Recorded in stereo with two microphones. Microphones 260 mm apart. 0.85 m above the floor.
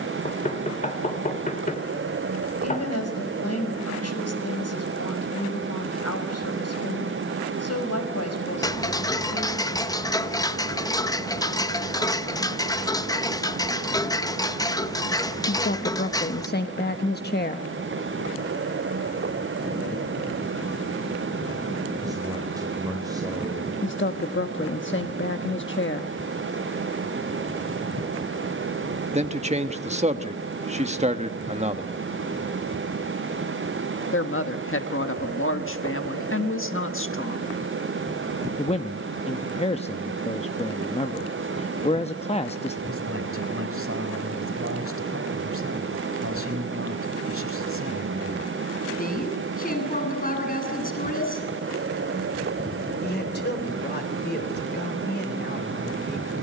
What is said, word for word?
Even as the flame punctuous dances upon end upon the outer surface here, so likewise will the song continue to He stopped abruptly and sank back in his chair. He stopped abruptly and sank back in his chair. Then, to change the subject, she started another. Their mother had brought up a large family and was not strong. The women, in comparison with those women remembered, were as a class disliked too much sorrow and was obliged to comfort herself while she knew not if she should see him again. Steve, she informed the flabbergasted stewardess. We had Tilly brought the vehicle to come in and out of the gate from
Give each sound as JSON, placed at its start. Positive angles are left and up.
{"t": 0.2, "sound": "knocking", "side_deg": 30, "distance_m": 2.5}
{"t": 2.6, "sound": "a woman speaking", "side_deg": 70, "distance_m": 5.0}
{"t": 8.6, "sound": "ticking", "side_deg": 15, "distance_m": 0.8}
{"t": 15.5, "sound": "a woman speaking", "side_deg": 40, "distance_m": 1.1}
{"t": 22.0, "sound": "a man speaking", "side_deg": -15, "distance_m": 4.5}
{"t": 23.8, "sound": "a woman speaking", "side_deg": 45, "distance_m": 1.2}
{"t": 29.1, "sound": "a man speaking", "side_deg": -25, "distance_m": 1.4}
{"t": 34.1, "sound": "a woman speaking", "side_deg": 50, "distance_m": 1.7}
{"t": 38.6, "sound": "a man speaking", "side_deg": 25, "distance_m": 0.8}
{"t": 42.9, "sound": "a man speaking", "side_deg": -55, "distance_m": 4.5}
{"t": 49.0, "sound": "a woman speaking", "side_deg": 35, "distance_m": 8.0}
{"t": 53.0, "sound": "a man speaking", "side_deg": 40, "distance_m": 4.0}